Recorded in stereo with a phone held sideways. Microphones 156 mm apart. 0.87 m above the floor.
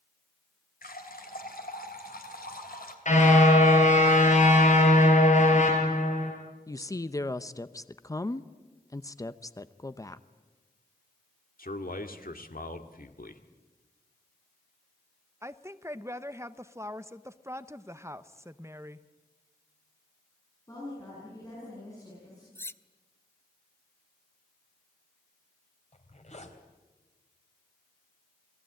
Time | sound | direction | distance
0.8 | a running tap | 70° left (ahead or behind) | 2.5 m
3.0 | a car horn | 50° left (ahead or behind) | 6.5 m
6.7 | a woman speaking | 20° left (ahead or behind) | 0.8 m
11.6 | a man speaking | 70° left (ahead or behind) | 1.9 m
15.4 | a woman speaking | 15° right (ahead or behind) | 0.8 m
20.7 | a woman speaking | 20° left (ahead or behind) | 9 m
22.6 | cutlery clinking | 15° left (ahead or behind) | 0.5 m
25.9 | a zipper | 50° left (ahead or behind) | 2.5 m